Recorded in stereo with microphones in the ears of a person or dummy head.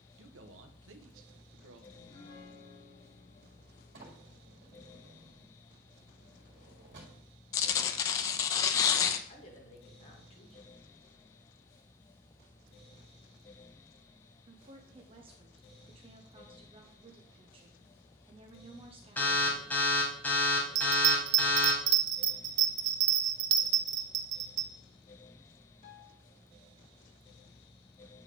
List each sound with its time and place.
0.2 s a man speaking: 70° right (ahead or behind), 0.9 m
1.9 s a piano: 85° left, 4 m
3.9 s a sliding door: 60° right (ahead or behind), 1.9 m
7.5 s tearing paper: 20° left (ahead or behind), 0.6 m
9.3 s a man speaking: 45° left (ahead or behind), 2 m
14.5 s a woman speaking: 25° right (ahead or behind), 0.6 m
19.2 s an alarm: 15° left (ahead or behind), 2.0 m
20.8 s a bell: 45° right (ahead or behind), 0.5 m
25.8 s a piano: 55° left (ahead or behind), 0.6 m